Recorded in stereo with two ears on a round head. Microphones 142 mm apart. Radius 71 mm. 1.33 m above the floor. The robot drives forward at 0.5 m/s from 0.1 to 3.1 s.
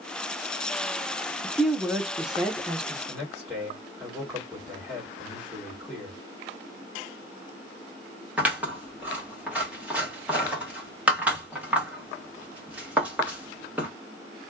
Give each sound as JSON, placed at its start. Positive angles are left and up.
{"t": 1.4, "sound": "a woman speaking", "side_deg": -5, "distance_m": 0.8}
{"t": 3.1, "sound": "a man speaking", "side_deg": -10, "distance_m": 2.5}
{"t": 8.4, "sound": "scissors", "side_deg": -10, "distance_m": 1.7}